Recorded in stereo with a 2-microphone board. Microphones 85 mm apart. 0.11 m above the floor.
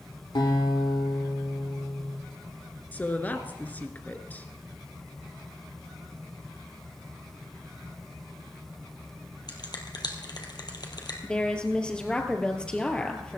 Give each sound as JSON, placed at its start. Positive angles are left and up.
{"t": 0.3, "sound": "a guitar", "side_deg": 70, "distance_m": 5.5}
{"t": 2.9, "sound": "a woman speaking", "side_deg": 20, "distance_m": 1.5}
{"t": 9.5, "sound": "a finger snap", "side_deg": 55, "distance_m": 2.5}
{"t": 11.2, "sound": "a woman speaking", "side_deg": 10, "distance_m": 2.0}